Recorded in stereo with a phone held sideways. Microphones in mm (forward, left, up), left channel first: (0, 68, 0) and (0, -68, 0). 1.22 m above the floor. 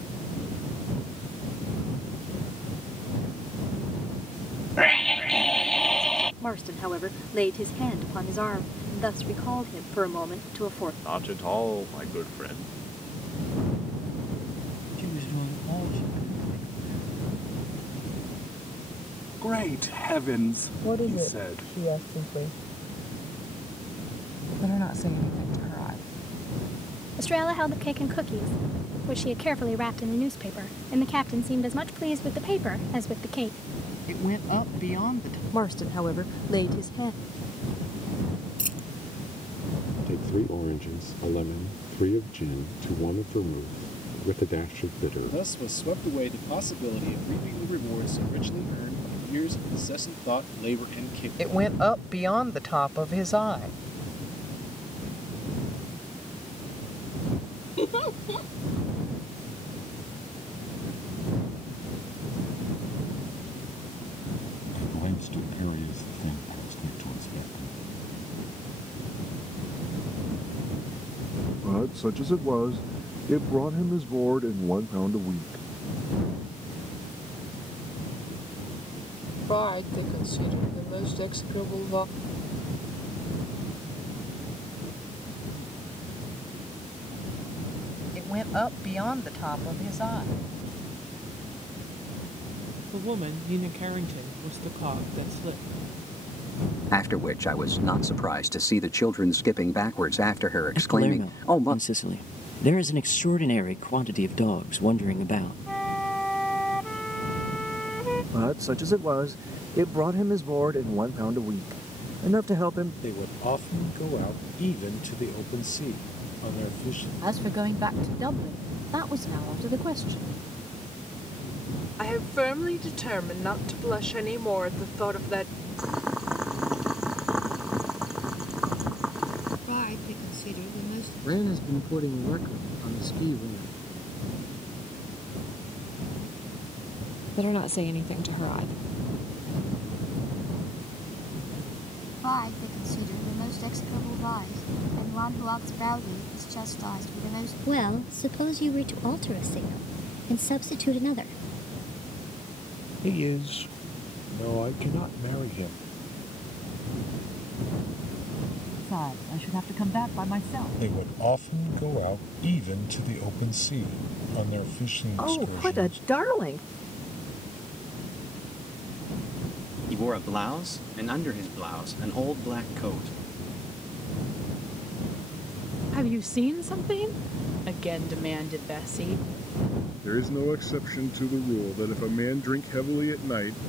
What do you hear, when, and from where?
4.8 s a scream: 5° left (ahead or behind)
6.4 s a woman speaking: 10° left (ahead or behind)
11.0 s a man speaking: 15° left (ahead or behind)
15.0 s a man speaking: 80° left
19.4 s a man speaking: 15° left (ahead or behind)
20.8 s a woman speaking: 45° left (ahead or behind)
24.6 s a woman speaking: 25° left (ahead or behind)
27.2 s a woman speaking: 5° left (ahead or behind)
34.1 s a woman speaking: 75° left (ahead or behind)
35.5 s a woman speaking: 30° left (ahead or behind)
38.6 s a dropped coin: 85° left
40.1 s a man speaking: 80° left
45.3 s a man speaking: 70° left (ahead or behind)
51.4 s a woman speaking: centre (ahead or behind)
57.8 s a giggle: 55° left (ahead or behind)
64.8 s a man speaking: 65° left (ahead or behind)
71.6 s a man speaking: centre (ahead or behind)
79.5 s a woman speaking: 40° left (ahead or behind)
88.2 s a woman speaking: 5° left (ahead or behind)
92.9 s a woman speaking: 55° right (ahead or behind)
96.9 s a man speaking: 25° left (ahead or behind)
100.8 s a man speaking: 70° left (ahead or behind)
105.7 s a flute: 5° left (ahead or behind)
108.3 s a man speaking: 25° right (ahead or behind)
113.0 s a man speaking: 70° left (ahead or behind)
117.2 s a woman speaking: 30° right (ahead or behind)
122.0 s a woman speaking: 5° left (ahead or behind)
125.8 s boiling: 5° right (ahead or behind)
129.7 s a woman speaking: 85° left
131.2 s a man speaking: 30° left (ahead or behind)
137.4 s a woman speaking: 45° left (ahead or behind)
142.2 s a woman speaking: 30° left (ahead or behind)
147.7 s a woman speaking: 80° left
153.0 s a man speaking: 45° left (ahead or behind)
158.8 s a woman speaking: 15° left (ahead or behind)
160.8 s a man speaking: 75° left (ahead or behind)
165.2 s a woman speaking: 10° left (ahead or behind)
169.9 s a man speaking: centre (ahead or behind)
175.9 s a woman speaking: 5° right (ahead or behind)
180.0 s a man speaking: 25° left (ahead or behind)